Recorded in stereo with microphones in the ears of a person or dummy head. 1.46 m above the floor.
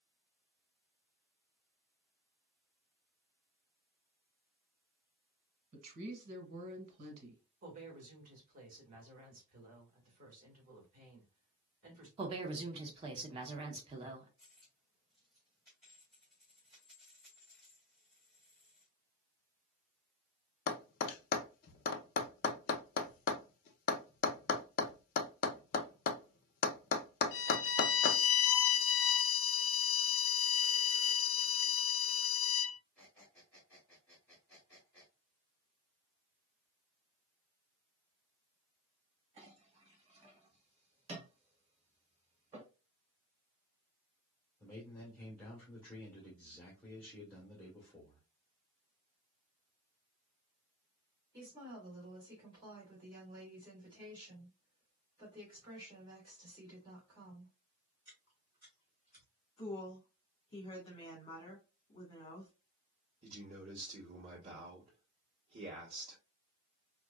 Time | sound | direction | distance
5.7 | a woman speaking | 50° right (ahead or behind) | 1.9 m
7.6 | a woman speaking | 40° right (ahead or behind) | 1.7 m
12.2 | a woman speaking | 35° right (ahead or behind) | 1.1 m
14.4 | a dropped coin | centre (ahead or behind) | 3 m
20.7 | tapping | 50° left (ahead or behind) | 0.7 m
27.3 | a violin | 70° left (ahead or behind) | 0.5 m
33.0 | a squeak | 10° left (ahead or behind) | 2.5 m
39.4 | a clink | 30° right (ahead or behind) | 1.2 m
44.6 | a man speaking | 10° left (ahead or behind) | 1.3 m
51.3 | a woman speaking | 15° right (ahead or behind) | 2.5 m
58.1 | chewing | 25° right (ahead or behind) | 3 m
59.6 | a woman speaking | 30° left (ahead or behind) | 1.4 m
63.2 | a man speaking | 50° right (ahead or behind) | 1.3 m